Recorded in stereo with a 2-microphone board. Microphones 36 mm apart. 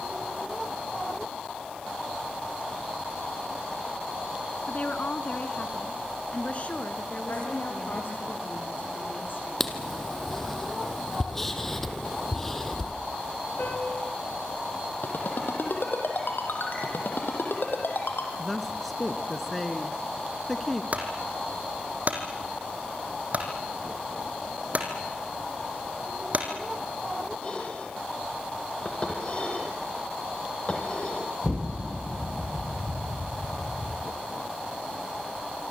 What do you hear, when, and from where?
4.7 s a woman speaking: 40° left (ahead or behind), 1.5 m; by 8.3 s 30° left (ahead or behind), 2.5 m
7.3 s a woman speaking: 70° left (ahead or behind), 9.5 m
9.6 s writing: 10° left (ahead or behind), 2 m
13.6 s a piano: 90° left, 7 m
15.0 s a ringtone: 75° left (ahead or behind), 4.5 m
18.4 s a woman speaking: 5° left (ahead or behind), 1.6 m
20.9 s a clunk: 45° right (ahead or behind), 3.5 m
27.4 s dishes clattering: 30° left (ahead or behind), 3.5 m
31.4 s an explosion: 15° right (ahead or behind), 2.5 m